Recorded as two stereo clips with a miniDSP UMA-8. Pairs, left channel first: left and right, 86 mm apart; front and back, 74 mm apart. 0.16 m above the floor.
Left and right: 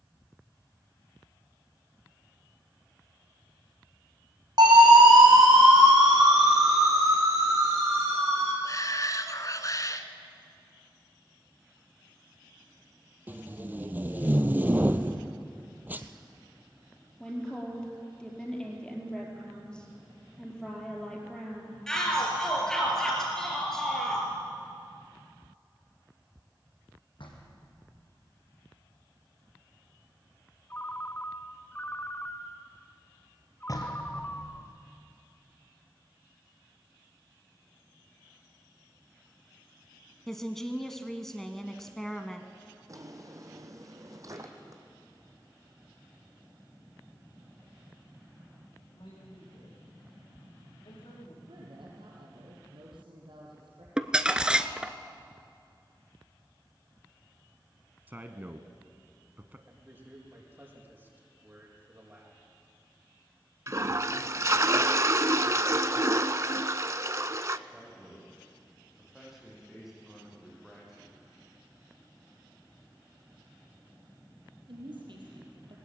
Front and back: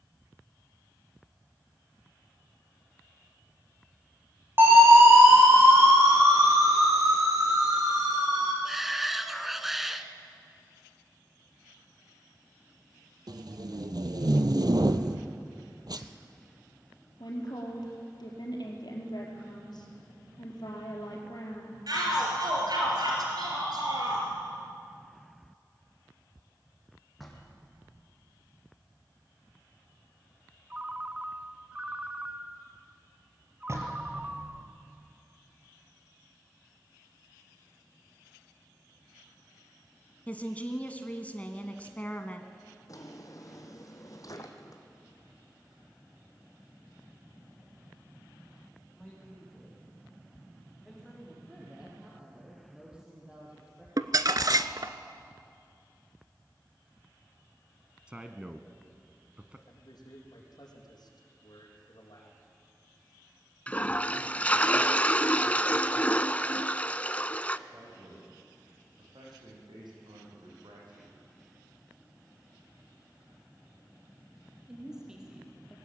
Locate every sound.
4.6 s a siren: 120° right, 7 m; by 8.6 s 150° right, 6.5 m
8.7 s a shout: 95° left, 1.4 m
13.3 s tape being pulled: 155° right, 1.1 m
17.2 s a woman speaking: 10° left, 4.5 m
21.9 s a shout: 175° left, 3.5 m
27.2 s knocking: 90° left, 4.5 m
30.7 s a ringtone: 125° left, 1.1 m
33.7 s knocking: 130° left, 3.5 m
40.3 s a woman speaking: 15° left, 1.0 m
42.9 s a drawer: 40° right, 2 m
48.9 s a man speaking: 100° left, 9 m
51.4 s a woman speaking: 105° right, 4 m
54.0 s crumpling: 170° right, 0.8 m
58.1 s a man speaking: 125° right, 1.2 m
59.7 s a man speaking: 25° right, 5.5 m
63.7 s a toilet flushing: 60° right, 0.6 m
67.7 s a man speaking: 175° right, 7 m
74.7 s a woman speaking: 100° right, 4.5 m